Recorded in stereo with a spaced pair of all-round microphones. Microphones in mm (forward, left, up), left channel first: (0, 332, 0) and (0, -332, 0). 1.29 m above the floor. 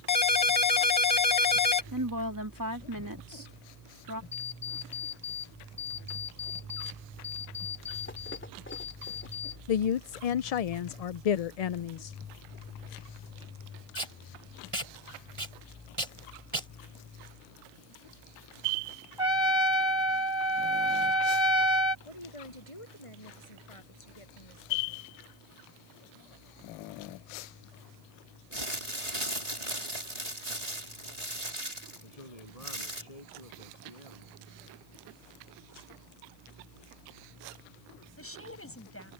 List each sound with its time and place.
0.1 s a ringtone: 60° left (ahead or behind)
1.9 s a woman speaking: 30° right (ahead or behind)
4.3 s an alarm clock: 15° left (ahead or behind)
9.7 s a woman speaking: 65° left (ahead or behind)
13.9 s tape being pulled: 50° right (ahead or behind)
19.2 s a trumpet: 35° left (ahead or behind)
22.1 s a woman speaking: 50° left (ahead or behind)
28.5 s crumpling: 70° right (ahead or behind)
32.0 s a man speaking: 65° left (ahead or behind)
38.2 s a woman speaking: 20° left (ahead or behind)